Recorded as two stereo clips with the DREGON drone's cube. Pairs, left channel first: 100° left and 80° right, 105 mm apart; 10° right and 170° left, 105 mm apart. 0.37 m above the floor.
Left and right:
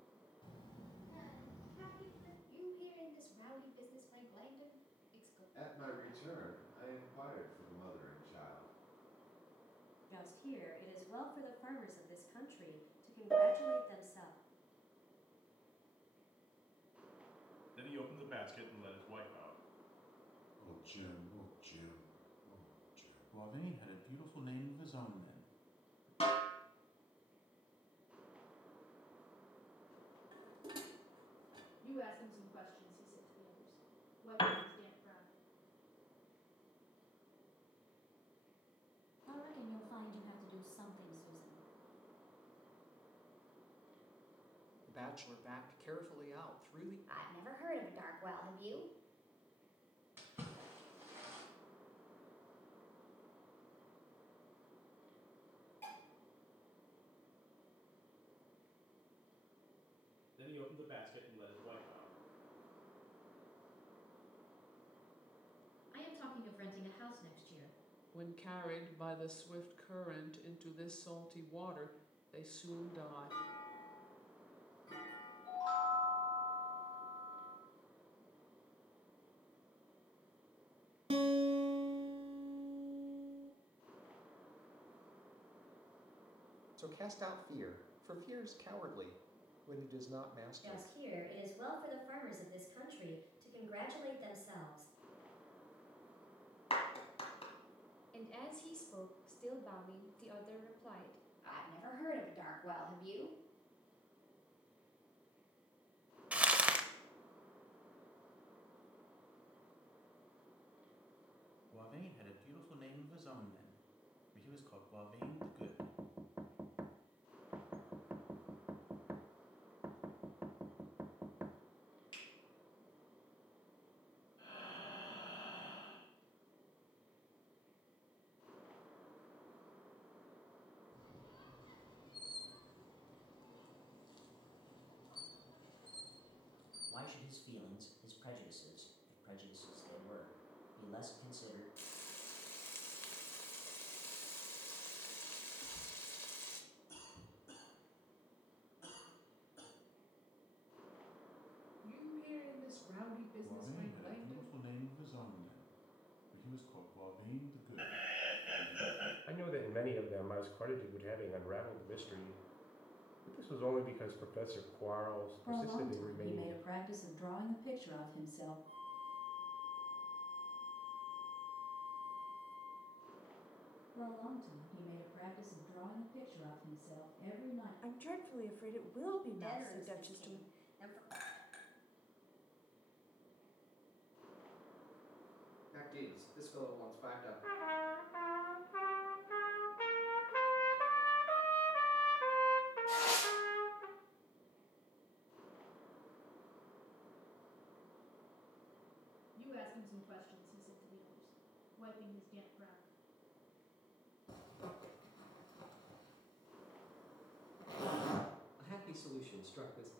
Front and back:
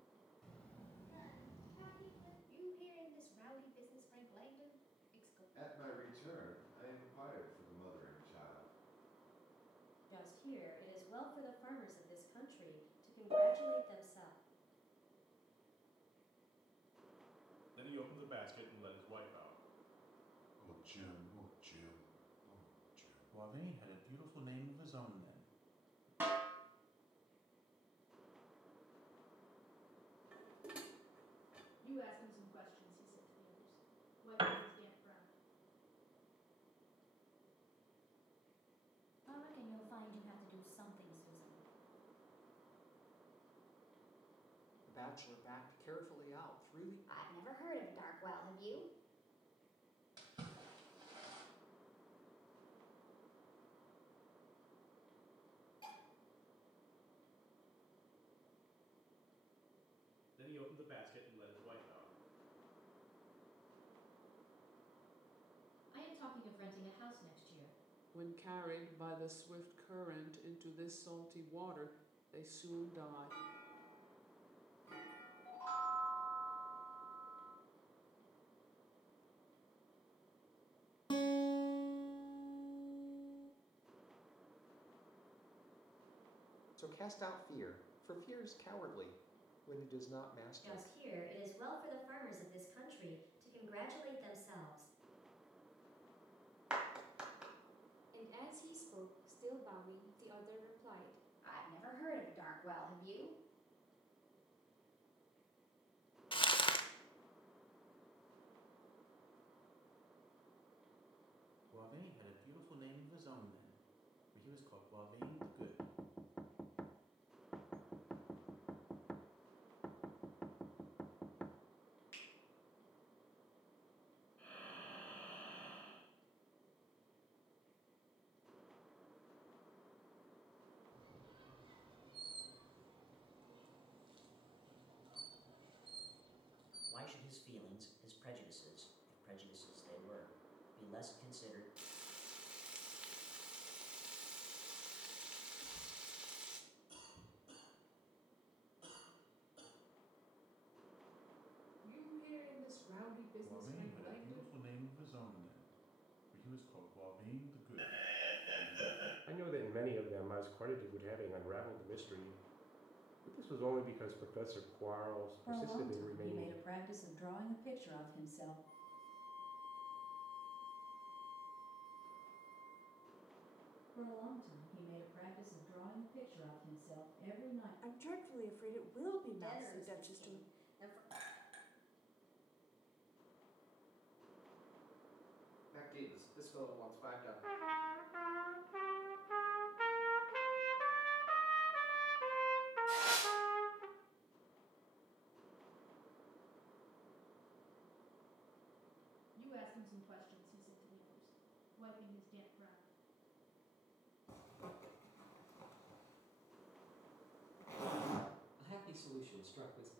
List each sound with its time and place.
0.4 s a child speaking: 75° left, 1.7 m; by 2.4 s 40° left, 4 m
2.5 s a woman speaking: 70° left, 3 m
5.5 s a man speaking: 50° left, 4.5 m
10.1 s a woman speaking: 40° left, 2 m
13.3 s a piano: 175° right, 1.2 m
17.8 s a man speaking: 160° right, 1.7 m
20.6 s a man speaking: 90° left, 3 m
23.3 s a man speaking: 125° left, 1.7 m
26.2 s a snare drum: 100° left, 3 m
30.3 s dishes clattering: 110° right, 1.3 m
31.8 s a woman speaking: 45° left, 4 m
34.4 s a piano: 135° left, 0.8 m
39.3 s a woman speaking: 60° left, 2.5 m
44.9 s a woman speaking: 5° left, 1.3 m
47.1 s a woman speaking: 20° right, 1.6 m
50.2 s a splash: 145° right, 2.5 m
55.8 s dishes clattering: 30° left, 5.5 m
60.4 s a man speaking: 135° right, 3.5 m
65.9 s a woman speaking: 30° left, 5 m
68.1 s a woman speaking: 165° left, 1.0 m
73.3 s a clunk: 55° left, 5 m
75.5 s a chime: 55° left, 4 m
81.1 s a guitar: 55° right, 0.9 m
86.8 s a man speaking: 50° right, 1.0 m
90.6 s a woman speaking: 130° right, 4.5 m
96.7 s a clap: 90° left, 1.8 m
98.1 s a woman speaking: 175° left, 1.5 m
101.4 s a woman speaking: 50° left, 4.5 m
106.3 s crumpling: 5° right, 0.6 m
111.7 s a man speaking: 165° right, 1.4 m
115.2 s knocking: 80° right, 0.6 m
122.1 s a finger snap: 55° left, 5.5 m
124.4 s breathing: 60° left, 1.3 m
130.9 s a squeak: 140° left, 1.3 m
136.9 s a man speaking: 80° left, 2 m
141.8 s frying: 105° left, 0.8 m
145.6 s a cough: 160° left, 2.5 m
151.8 s a woman speaking: 150° right, 1.7 m
153.4 s a man speaking: 100° left, 1.6 m
157.8 s laughter: 155° right, 1.4 m
159.3 s a man speaking: 145° left, 0.8 m
165.5 s a woman speaking: 50° left, 2.5 m
168.7 s a flute: 100° right, 1.6 m
173.9 s a woman speaking: 60° left, 4 m
177.8 s a woman speaking: 40° left, 1.0 m
179.4 s a woman speaking: 155° right, 2 m
181.1 s a clink: 170° right, 2.5 m
185.7 s a man speaking: 50° left, 4.5 m
187.4 s a trumpet: 75° left, 1.0 m
192.9 s tearing paper: 40° left, 5.5 m
199.4 s a woman speaking: 160° right, 3 m
204.3 s a zipper: 50° left, 1.8 m
208.6 s a man speaking: 175° right, 3 m